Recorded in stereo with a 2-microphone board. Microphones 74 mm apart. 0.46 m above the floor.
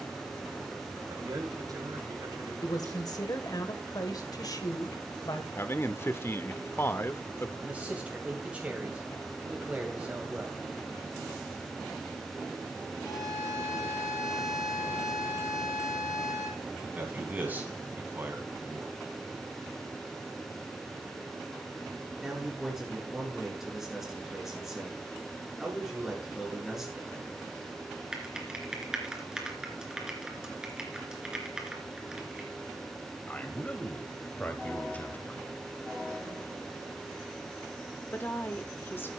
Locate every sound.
1.1 s a man speaking: 60° right (ahead or behind), 4.5 m
2.6 s a woman speaking: 60° left (ahead or behind), 2 m
5.6 s a man speaking: 35° left (ahead or behind), 0.9 m
7.6 s a man speaking: 20° right (ahead or behind), 2.5 m
13.0 s a violin: 50° left (ahead or behind), 4.5 m
16.9 s a man speaking: 25° right (ahead or behind), 3.5 m
22.2 s a man speaking: 5° right (ahead or behind), 6.5 m
28.1 s typing on a keyboard: 10° right (ahead or behind), 3 m
33.3 s a man speaking: 20° left (ahead or behind), 2 m
38.1 s a woman speaking: 30° left (ahead or behind), 1.3 m